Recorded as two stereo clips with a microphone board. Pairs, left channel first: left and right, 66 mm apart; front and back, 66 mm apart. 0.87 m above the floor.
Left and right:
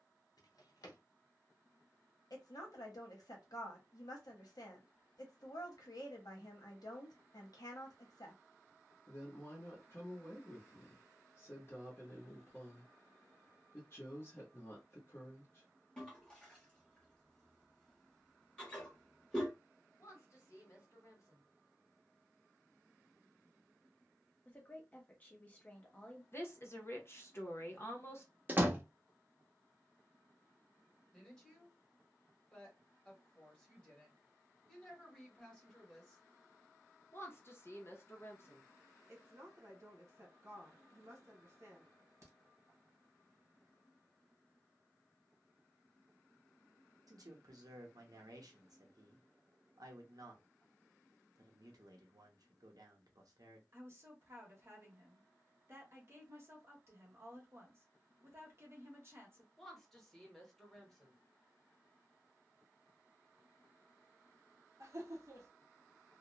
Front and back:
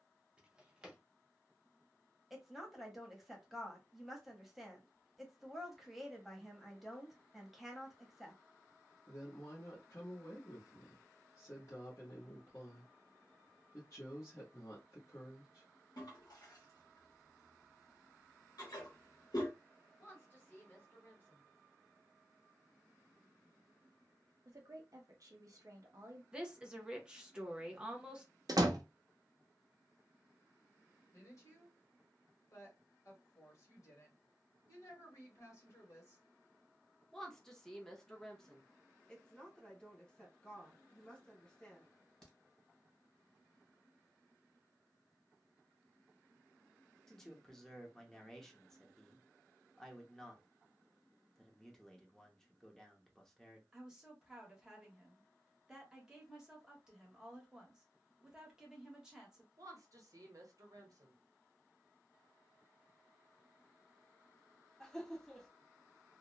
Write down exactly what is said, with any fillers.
It's not that I don't accept God, you must understand. It's the world created by him I don't and cannot accept. Then why not come away with me? Said Dobbin in reply. But Joes had not the courage. Wants to see Mister Remsen. With a great effort, she restrained all emotion. This is a rich story, almost... Didn't you? But, of course, you didn't. You never read passenger lists. Wants to see Mister Remsen. It's not that I don't accept God. You must understand. To preserve my narration, said he, I would not that a mutilated one should go down to posterity. I was so proud of having him that I gave myself up to him all at once, without giving him a chance of... Wants to see Mister Remsen.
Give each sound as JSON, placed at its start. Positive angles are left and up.
{"t": 0.4, "sound": "a drawer", "azimuth_deg": 105, "distance_m": 0.6}
{"t": 2.3, "sound": "a woman speaking", "azimuth_deg": 95, "distance_m": 0.9}
{"t": 9.1, "sound": "a woman speaking", "azimuth_deg": 40, "distance_m": 1.0}
{"t": 16.0, "sound": "a toilet flushing", "azimuth_deg": 10, "distance_m": 1.2}
{"t": 20.0, "sound": "a woman speaking", "azimuth_deg": 60, "distance_m": 1.2}
{"t": 24.4, "sound": "a woman speaking", "azimuth_deg": 155, "distance_m": 0.8}
{"t": 26.3, "sound": "a woman speaking", "azimuth_deg": 110, "distance_m": 0.7}
{"t": 28.5, "sound": "a door slam", "azimuth_deg": -150, "distance_m": 0.6}
{"t": 31.1, "sound": "a woman speaking", "azimuth_deg": 15, "distance_m": 1.4}
{"t": 37.1, "sound": "a woman speaking", "azimuth_deg": 80, "distance_m": 0.7}
{"t": 39.1, "sound": "a woman speaking", "azimuth_deg": -75, "distance_m": 1.3}
{"t": 42.2, "sound": "a crack", "azimuth_deg": -80, "distance_m": 1.4}
{"t": 47.1, "sound": "a man speaking", "azimuth_deg": -85, "distance_m": 0.8}
{"t": 53.7, "sound": "a woman speaking", "azimuth_deg": -105, "distance_m": 1.1}
{"t": 59.6, "sound": "a woman speaking", "azimuth_deg": 175, "distance_m": 0.9}
{"t": 64.8, "sound": "laughter", "azimuth_deg": -85, "distance_m": 0.8}